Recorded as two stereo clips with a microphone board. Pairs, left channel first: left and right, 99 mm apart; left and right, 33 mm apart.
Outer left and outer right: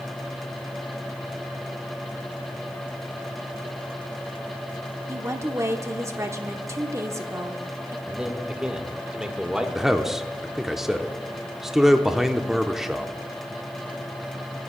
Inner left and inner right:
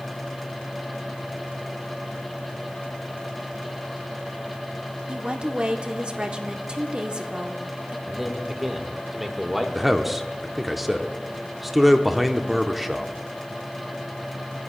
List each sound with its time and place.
5.1 s a woman speaking: 30° right (ahead or behind), 0.8 m
8.1 s a man speaking: 10° right (ahead or behind), 1.2 m
9.8 s a man speaking: 5° right (ahead or behind), 0.7 m